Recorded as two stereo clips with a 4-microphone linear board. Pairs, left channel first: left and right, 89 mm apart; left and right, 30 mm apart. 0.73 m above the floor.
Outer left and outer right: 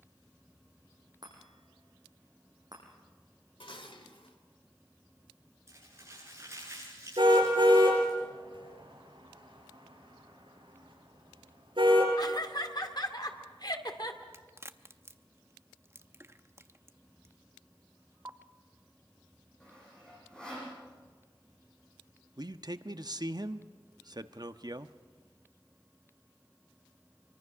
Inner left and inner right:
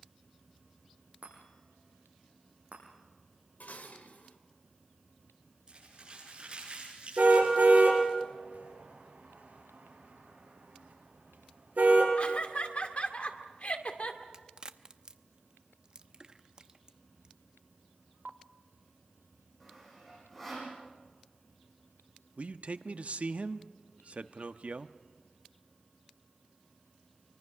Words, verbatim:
Will you take me to see him? Said Pinocchio.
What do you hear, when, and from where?
1.2 s a chime: 55° right (ahead or behind), 5.5 m
3.6 s dishes clattering: 80° left, 2 m
5.7 s crumpling: 30° right (ahead or behind), 9 m
7.2 s a car horn: 70° right (ahead or behind), 5.5 m
12.2 s laughter: 50° left (ahead or behind), 2 m
14.3 s a crack: 30° right (ahead or behind), 0.7 m
19.6 s sawing: 10° left (ahead or behind), 8.5 m
22.4 s a man speaking: 50° right (ahead or behind), 0.8 m